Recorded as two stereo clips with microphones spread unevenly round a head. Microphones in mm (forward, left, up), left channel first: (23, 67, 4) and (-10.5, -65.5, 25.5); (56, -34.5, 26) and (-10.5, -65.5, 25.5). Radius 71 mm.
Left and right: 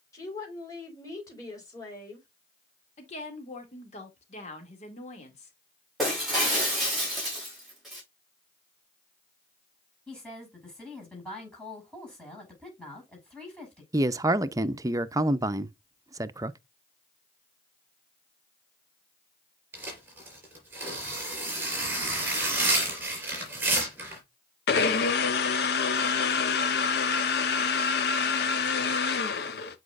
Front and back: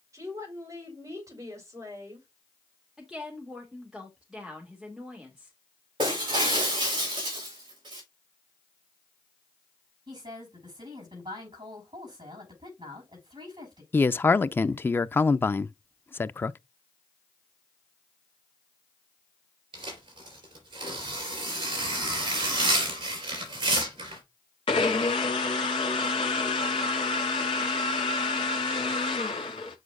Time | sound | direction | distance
0.1 | a woman speaking | 145° left | 4.5 m
3.0 | a woman speaking | 120° left | 2 m
6.0 | breaking glass | 170° left | 5 m
10.1 | a woman speaking | 160° left | 7 m
13.9 | a man speaking | 35° right | 0.5 m
19.7 | tearing paper | straight behind | 3.5 m
24.7 | a blender | 65° left | 0.9 m